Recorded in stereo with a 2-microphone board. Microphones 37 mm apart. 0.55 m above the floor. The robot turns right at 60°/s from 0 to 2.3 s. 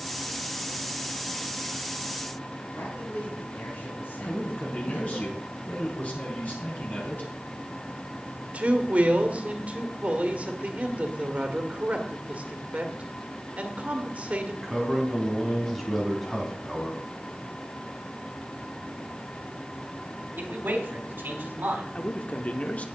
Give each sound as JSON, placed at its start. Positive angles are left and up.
{"t": 2.7, "sound": "a man speaking", "side_deg": 80, "distance_m": 4.0}
{"t": 4.2, "sound": "a man speaking", "side_deg": 45, "distance_m": 5.0}
{"t": 8.5, "sound": "a man speaking", "side_deg": -40, "distance_m": 1.8}
{"t": 14.6, "sound": "a man speaking", "side_deg": 5, "distance_m": 3.5}
{"t": 20.4, "sound": "a man speaking", "side_deg": -60, "distance_m": 3.5}
{"t": 21.9, "sound": "a man speaking", "side_deg": 35, "distance_m": 0.9}